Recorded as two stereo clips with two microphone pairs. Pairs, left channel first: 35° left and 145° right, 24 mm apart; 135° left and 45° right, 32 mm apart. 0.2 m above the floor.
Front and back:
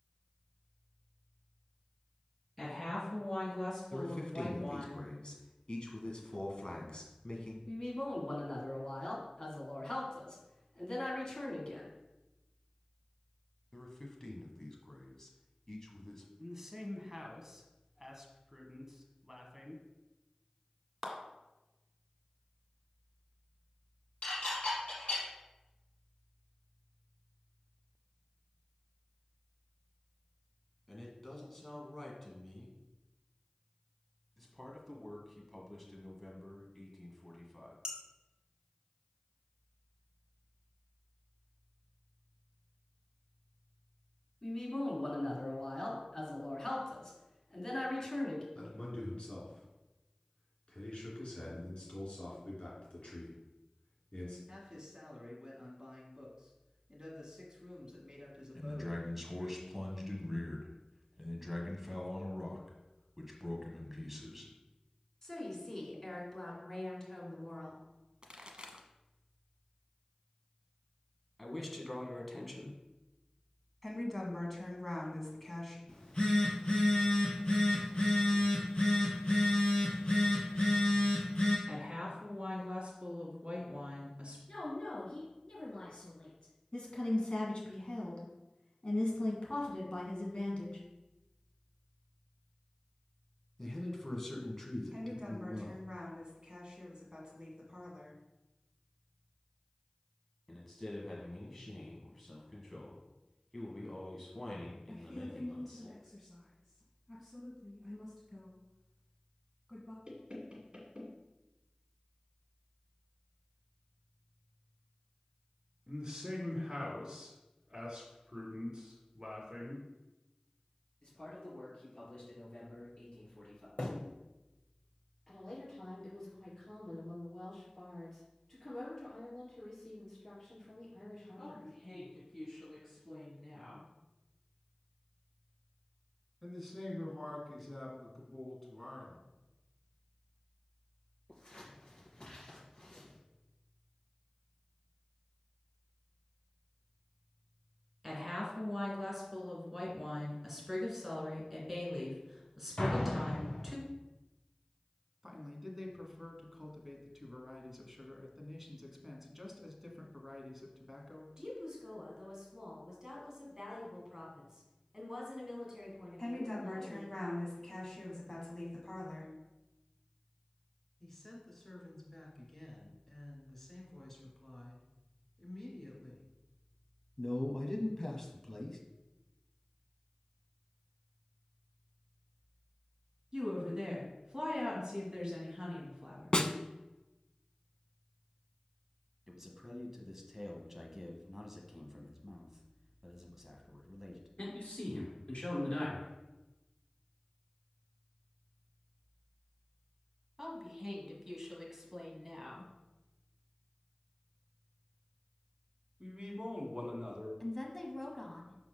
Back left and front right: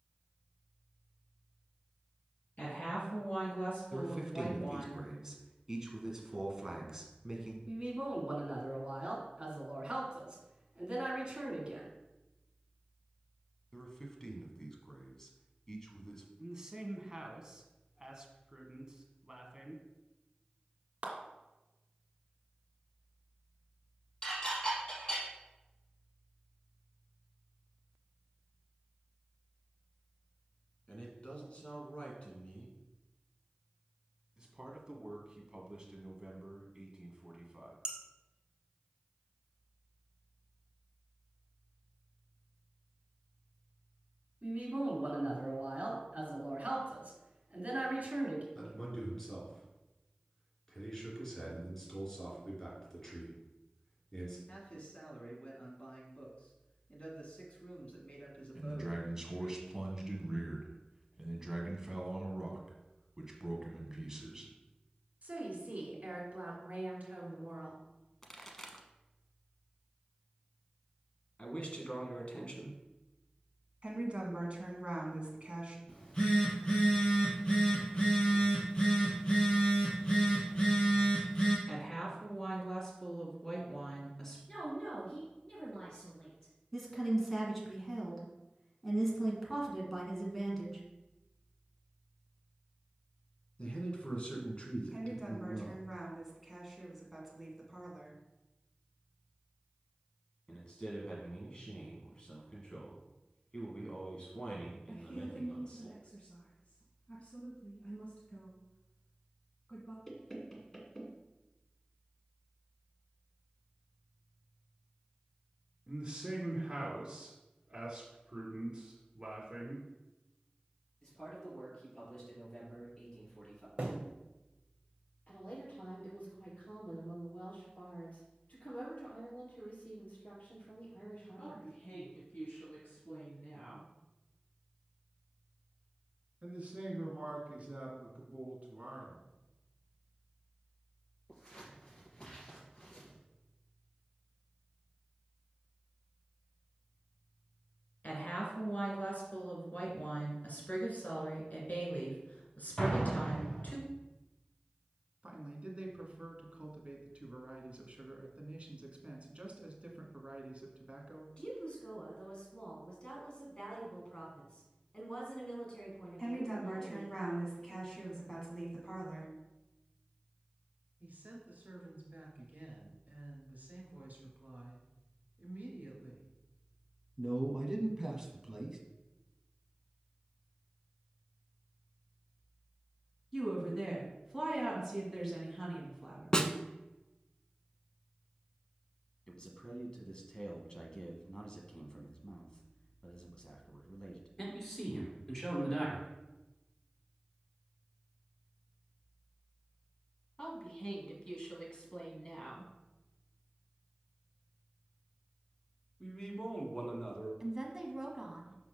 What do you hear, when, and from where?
2.6 s a woman speaking: 115° left, 4 m; by 4.9 s 120° left, 2.5 m
3.9 s a man speaking: 15° left, 1.4 m
7.7 s a man speaking: straight ahead, 2 m
13.7 s a man speaking: 75° left, 1.3 m
16.4 s a man speaking: 90° right, 1.2 m
21.0 s a clap: 75° right, 1.7 m
24.2 s dishes clattering: 75° left, 4 m
30.9 s a man speaking: 105° left, 1.9 m
34.4 s a man speaking: 45° right, 1.7 m
37.9 s dishes clattering: 105° right, 1.6 m
44.4 s a man speaking: 30° right, 2.5 m
48.5 s a man speaking: 60° left, 3 m
54.5 s a man speaking: 155° left, 1.5 m
58.5 s a man speaking: 80° right, 1.3 m
65.2 s a woman speaking: 30° right, 2.5 m
68.2 s a pop: 155° right, 0.9 m
71.4 s a man speaking: 120° left, 1.3 m
73.8 s a woman speaking: 45° right, 1.7 m
75.9 s a phone buzzing: 80° left, 2.5 m
81.7 s a woman speaking: 145° right, 1.6 m
84.5 s a woman speaking: 85° left, 2.5 m
86.7 s a woman speaking: 50° left, 2.0 m
93.6 s a man speaking: 100° left, 1.5 m
94.9 s a woman speaking: 140° right, 2.0 m
100.5 s a man speaking: 110° left, 1.5 m
104.9 s a woman speaking: 115° left, 1.5 m
110.1 s knocking: 145° right, 1.8 m
115.9 s a man speaking: 100° right, 1.9 m
121.0 s a man speaking: 75° left, 4 m
123.8 s a thud: 15° left, 1.9 m
125.3 s a woman speaking: 100° left, 3.5 m
131.4 s a woman speaking: 120° left, 3 m
136.4 s a man speaking: 55° right, 2.5 m
141.3 s scissors: 80° left, 3.5 m
148.0 s a woman speaking: 130° left, 2.5 m
152.8 s an explosion: 75° left, 3.5 m
155.2 s a man speaking: 70° right, 1.4 m
161.4 s a woman speaking: 165° left, 2 m
166.2 s a woman speaking: 80° left, 1.7 m
171.0 s a woman speaking: 40° right, 2.5 m
177.2 s a man speaking: 15° right, 1.1 m
183.3 s a woman speaking: 140° right, 1.7 m
186.3 s a snare drum: 75° left, 0.5 m
189.3 s a man speaking: 155° left, 1.2 m
194.4 s a man speaking: 60° left, 3 m
200.4 s a woman speaking: 150° left, 1.5 m
206.0 s a man speaking: 165° right, 1.5 m
207.4 s a woman speaking: 45° right, 1.0 m